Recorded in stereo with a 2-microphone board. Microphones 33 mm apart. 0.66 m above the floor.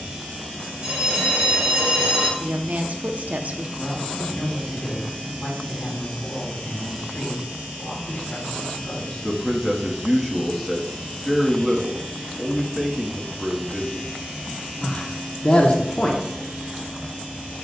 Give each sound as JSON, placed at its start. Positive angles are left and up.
{"t": 0.8, "sound": "a bell", "side_deg": -25, "distance_m": 3.5}
{"t": 2.4, "sound": "a woman speaking", "side_deg": -50, "distance_m": 0.9}
{"t": 3.8, "sound": "a man speaking", "side_deg": 60, "distance_m": 4.0}
{"t": 9.2, "sound": "a man speaking", "side_deg": 10, "distance_m": 1.1}
{"t": 14.8, "sound": "a man speaking", "side_deg": 40, "distance_m": 1.0}